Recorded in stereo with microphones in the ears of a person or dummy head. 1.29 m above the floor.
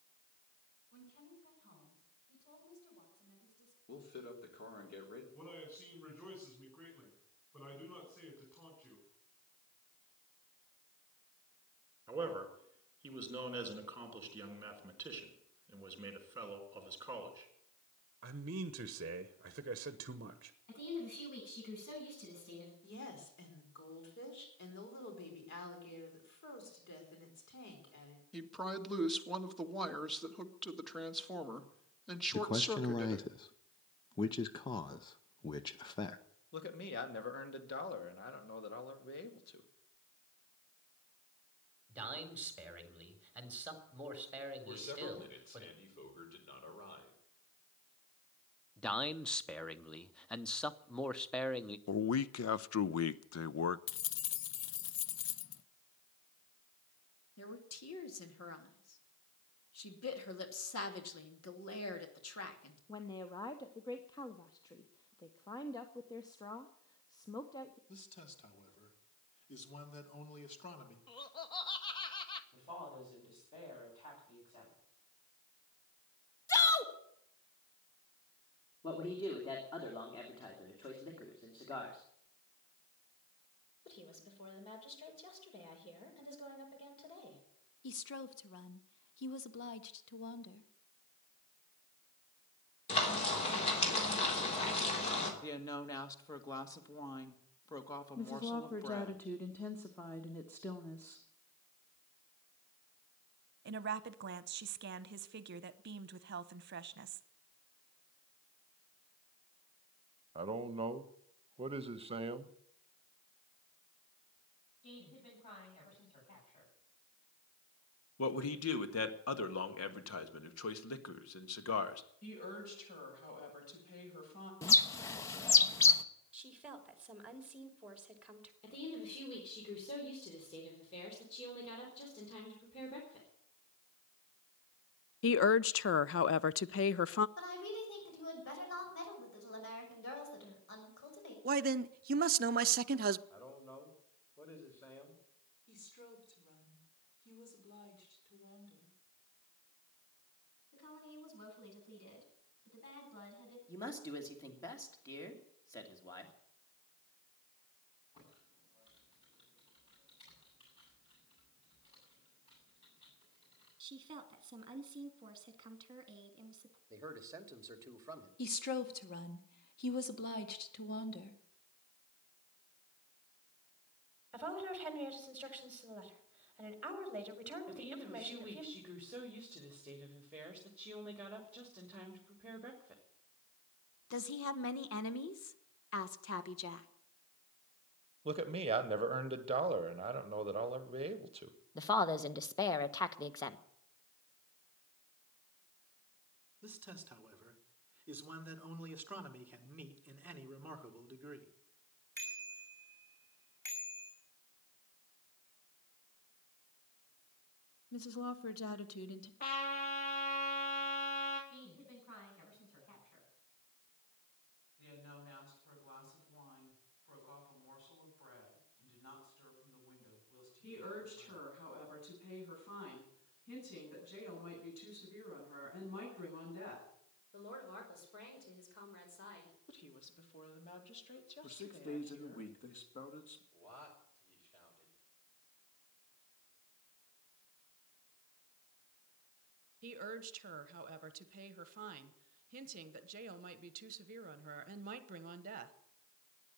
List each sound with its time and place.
0.9 s a woman speaking: 55° left (ahead or behind), 8.5 m
3.9 s a man speaking: 50° left (ahead or behind), 3.5 m
5.3 s a man speaking: 5° left (ahead or behind), 6 m
12.1 s a man speaking: 10° right (ahead or behind), 4.5 m
18.2 s a man speaking: 45° right (ahead or behind), 0.9 m
20.7 s a woman speaking: 50° left (ahead or behind), 10 m
22.8 s a woman speaking: 55° left (ahead or behind), 5 m
28.3 s a woman speaking: 10° left (ahead or behind), 1.6 m
32.3 s a man speaking: 30° left (ahead or behind), 0.6 m
36.5 s a man speaking: 65° left (ahead or behind), 2 m
41.9 s a man speaking: 5° right (ahead or behind), 3.5 m
44.6 s a man speaking: 55° left (ahead or behind), 4 m
48.8 s a man speaking: centre (ahead or behind), 0.8 m
51.9 s a man speaking: 80° left, 0.6 m
53.9 s keys jangling: 75° left (ahead or behind), 0.6 m
57.4 s a woman speaking: 80° left, 2.5 m
62.9 s a woman speaking: 15° left (ahead or behind), 0.9 m
67.9 s a man speaking: 45° left (ahead or behind), 2.5 m
71.1 s laughter: 20° left (ahead or behind), 1.0 m
72.5 s a woman speaking: 35° left (ahead or behind), 8.5 m
76.5 s a shout: 25° left (ahead or behind), 1.5 m
78.8 s a man speaking: 20° left (ahead or behind), 2.5 m
83.8 s a woman speaking: 40° left (ahead or behind), 6 m
87.8 s a woman speaking: 75° left (ahead or behind), 1.3 m
92.9 s frying: 40° left (ahead or behind), 3 m
95.4 s a woman speaking: 25° left (ahead or behind), 1.8 m
98.2 s a woman speaking: 5° left (ahead or behind), 1.2 m
103.7 s a woman speaking: 60° right (ahead or behind), 0.8 m
110.3 s a man speaking: 35° right (ahead or behind), 1.0 m
114.8 s a woman speaking: 35° left (ahead or behind), 9.5 m
118.2 s a man speaking: 90° left, 1.5 m
122.2 s a woman speaking: 55° left (ahead or behind), 8 m
124.6 s a bird: 20° left (ahead or behind), 0.8 m
126.3 s a woman speaking: centre (ahead or behind), 3 m
128.6 s a woman speaking: 40° left (ahead or behind), 4 m
135.2 s a woman speaking: 60° left (ahead or behind), 0.5 m
137.4 s a woman speaking: 65° left (ahead or behind), 6 m
141.4 s a man speaking: 50° right (ahead or behind), 0.5 m
143.3 s a man speaking: 5° left (ahead or behind), 3 m
145.7 s a woman speaking: 50° left (ahead or behind), 5 m
150.7 s a woman speaking: 65° left (ahead or behind), 9 m
153.7 s a man speaking: 25° left (ahead or behind), 2.5 m
158.1 s typing on a keyboard: 25° left (ahead or behind), 8 m
163.8 s a woman speaking: 20° right (ahead or behind), 2.5 m
166.9 s a man speaking: 10° right (ahead or behind), 1.9 m
168.4 s a woman speaking: 60° left (ahead or behind), 1.9 m
174.3 s a woman speaking: 5° right (ahead or behind), 3.5 m
177.7 s a woman speaking: 5° right (ahead or behind), 3 m
184.1 s a woman speaking: 70° left (ahead or behind), 1.3 m
188.2 s a man speaking: 35° right (ahead or behind), 1.0 m
191.8 s a woman speaking: 25° left (ahead or behind), 1.0 m
196.6 s a man speaking: 5° right (ahead or behind), 1.5 m
202.2 s a bicycle bell: 5° left (ahead or behind), 4 m
207.9 s a woman speaking: 85° left, 1.3 m
209.4 s a trumpet: 35° left (ahead or behind), 3 m
211.5 s a woman speaking: 65° left (ahead or behind), 9 m
214.8 s a woman speaking: 65° left (ahead or behind), 10 m
220.6 s a woman speaking: 50° left (ahead or behind), 9.5 m
227.3 s a woman speaking: 55° left (ahead or behind), 5.5 m
229.7 s a woman speaking: 45° left (ahead or behind), 3.5 m
231.4 s a man speaking: 35° left (ahead or behind), 2 m
233.5 s a man speaking: 20° left (ahead or behind), 4.5 m
239.8 s a woman speaking: 40° right (ahead or behind), 1.0 m